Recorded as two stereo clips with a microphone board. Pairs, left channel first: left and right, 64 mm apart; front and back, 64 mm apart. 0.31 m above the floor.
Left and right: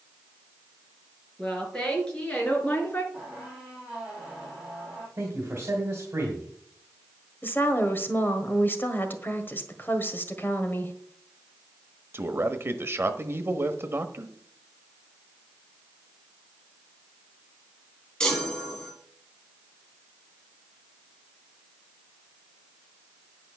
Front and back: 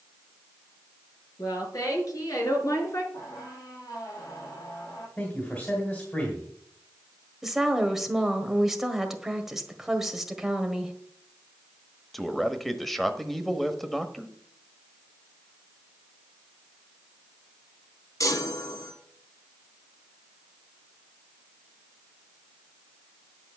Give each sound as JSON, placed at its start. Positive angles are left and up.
{"t": 1.4, "sound": "a woman speaking", "azimuth_deg": 5, "distance_m": 5.0}
{"t": 3.1, "sound": "a squeak", "azimuth_deg": -15, "distance_m": 5.0}
{"t": 5.2, "sound": "a man speaking", "azimuth_deg": -50, "distance_m": 2.5}
{"t": 7.4, "sound": "a woman speaking", "azimuth_deg": 100, "distance_m": 1.5}
{"t": 12.1, "sound": "a man speaking", "azimuth_deg": -85, "distance_m": 1.1}
{"t": 18.2, "sound": "a chime", "azimuth_deg": 15, "distance_m": 2.0}